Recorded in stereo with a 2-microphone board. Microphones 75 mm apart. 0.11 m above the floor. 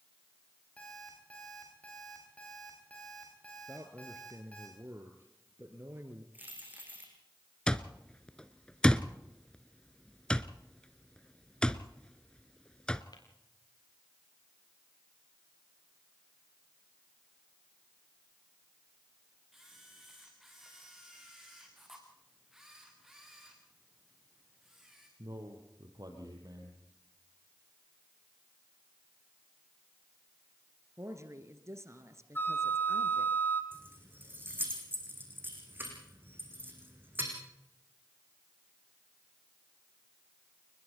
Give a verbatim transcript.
Without understanding her words, but knowing No, replied the ape man. Forgery is dishonest because its object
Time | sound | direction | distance
0.8 | an alarm clock | 15° left (ahead or behind) | 8 m
3.7 | a man speaking | 35° right (ahead or behind) | 2 m
6.3 | keys jangling | 25° right (ahead or behind) | 5 m
7.7 | an alarm clock | 10° left (ahead or behind) | 0.7 m
13.1 | tapping | 65° left (ahead or behind) | 5.5 m
19.5 | a camera shutter | 5° right (ahead or behind) | 5.5 m
25.2 | a man speaking | 60° right (ahead or behind) | 3.5 m
31.0 | a woman speaking | 40° right (ahead or behind) | 2 m
32.4 | a flute | 25° left (ahead or behind) | 2 m
33.7 | keys jangling | 25° right (ahead or behind) | 5 m